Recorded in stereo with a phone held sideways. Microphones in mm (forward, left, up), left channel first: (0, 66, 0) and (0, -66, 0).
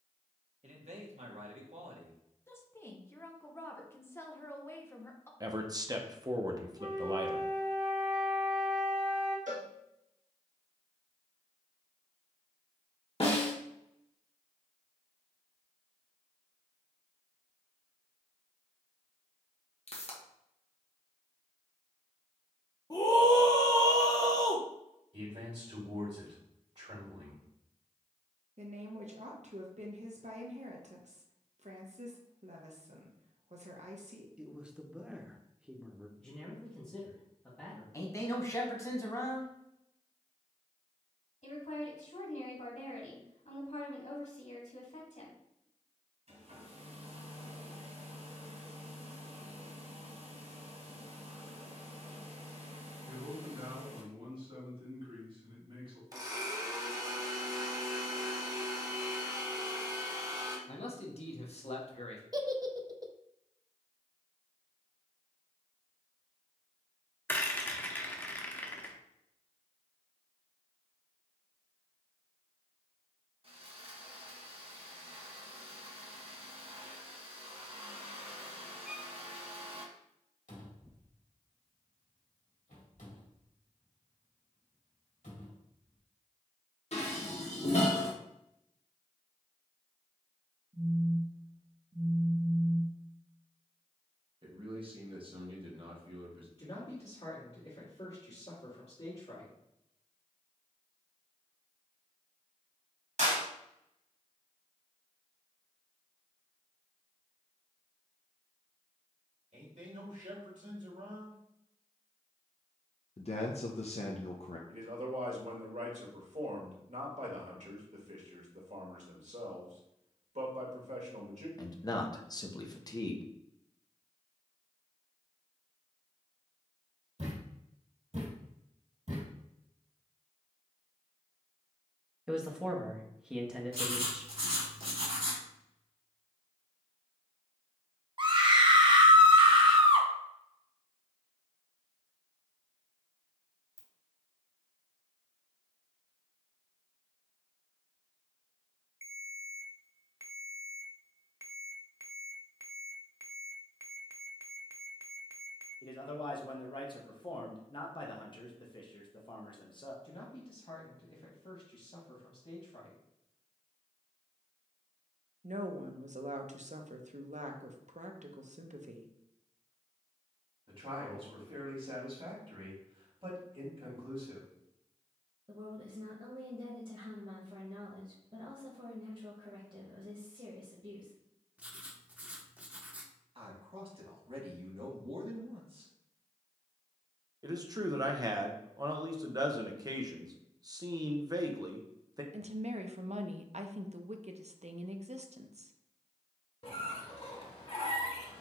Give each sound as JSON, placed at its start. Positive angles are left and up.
{"t": 0.6, "sound": "a man speaking", "side_deg": -60, "distance_m": 1.2}
{"t": 2.5, "sound": "a woman speaking", "side_deg": 20, "distance_m": 0.8}
{"t": 5.4, "sound": "a man speaking", "side_deg": -30, "distance_m": 0.7}
{"t": 6.8, "sound": "a flute", "side_deg": -40, "distance_m": 1.9}
{"t": 9.5, "sound": "a cowbell", "side_deg": -75, "distance_m": 1.3}
{"t": 13.2, "sound": "a snare drum", "side_deg": 50, "distance_m": 1.4}
{"t": 19.9, "sound": "a pop", "side_deg": 55, "distance_m": 1.0}
{"t": 22.9, "sound": "a scream", "side_deg": 30, "distance_m": 1.0}
{"t": 25.1, "sound": "a man speaking", "side_deg": -50, "distance_m": 2.0}
{"t": 28.6, "sound": "a woman speaking", "side_deg": -65, "distance_m": 0.7}
{"t": 34.4, "sound": "a man speaking", "side_deg": -10, "distance_m": 0.7}
{"t": 36.2, "sound": "a man speaking", "side_deg": 10, "distance_m": 1.2}
{"t": 37.9, "sound": "a man speaking", "side_deg": 25, "distance_m": 1.1}
{"t": 41.4, "sound": "a woman speaking", "side_deg": 70, "distance_m": 1.9}
{"t": 46.3, "sound": "a hair dryer", "side_deg": -60, "distance_m": 2.0}
{"t": 53.0, "sound": "a man speaking", "side_deg": -40, "distance_m": 2.0}
{"t": 56.1, "sound": "a blender", "side_deg": -30, "distance_m": 1.0}
{"t": 60.7, "sound": "a man speaking", "side_deg": 55, "distance_m": 1.0}
{"t": 62.3, "sound": "a giggle", "side_deg": -30, "distance_m": 0.5}
{"t": 67.3, "sound": "a rattle", "side_deg": 15, "distance_m": 0.7}
{"t": 73.4, "sound": "sawing", "side_deg": -45, "distance_m": 1.3}
{"t": 78.8, "sound": "a violin", "side_deg": -5, "distance_m": 0.8}
{"t": 80.5, "sound": "a cupboard door", "side_deg": 70, "distance_m": 1.8}
{"t": 86.9, "sound": "dishes clattering", "side_deg": 55, "distance_m": 1.3}
{"t": 90.7, "sound": "a phone buzzing", "side_deg": -60, "distance_m": 2.0}
{"t": 94.4, "sound": "a man speaking", "side_deg": -45, "distance_m": 1.4}
{"t": 96.6, "sound": "a man speaking", "side_deg": 50, "distance_m": 1.8}
{"t": 103.2, "sound": "a clap", "side_deg": -60, "distance_m": 2.0}
{"t": 109.5, "sound": "a man speaking", "side_deg": -70, "distance_m": 1.8}
{"t": 113.2, "sound": "a man speaking", "side_deg": 55, "distance_m": 0.5}
{"t": 114.7, "sound": "a man speaking", "side_deg": -65, "distance_m": 1.5}
{"t": 121.6, "sound": "a man speaking", "side_deg": 30, "distance_m": 0.6}
{"t": 127.2, "sound": "a thud", "side_deg": -60, "distance_m": 2.0}
{"t": 132.3, "sound": "a man speaking", "side_deg": -5, "distance_m": 1.1}
{"t": 133.7, "sound": "writing", "side_deg": -45, "distance_m": 1.3}
{"t": 138.2, "sound": "a scream", "side_deg": -40, "distance_m": 0.8}
{"t": 143.8, "sound": "a ringtone", "side_deg": -25, "distance_m": 0.9}
{"t": 149.0, "sound": "a ringtone", "side_deg": -25, "distance_m": 0.6}
{"t": 155.8, "sound": "a man speaking", "side_deg": 40, "distance_m": 0.9}
{"t": 160.0, "sound": "a man speaking", "side_deg": 55, "distance_m": 1.4}
{"t": 165.4, "sound": "a woman speaking", "side_deg": -65, "distance_m": 0.6}
{"t": 170.7, "sound": "a man speaking", "side_deg": -45, "distance_m": 2.0}
{"t": 175.5, "sound": "a woman speaking", "side_deg": -40, "distance_m": 1.1}
{"t": 181.6, "sound": "writing", "side_deg": -10, "distance_m": 0.6}
{"t": 183.3, "sound": "a man speaking", "side_deg": -50, "distance_m": 1.6}
{"t": 187.4, "sound": "a man speaking", "side_deg": -30, "distance_m": 0.7}
{"t": 192.3, "sound": "a woman speaking", "side_deg": -60, "distance_m": 0.5}
{"t": 196.6, "sound": "a squeak", "side_deg": 45, "distance_m": 1.0}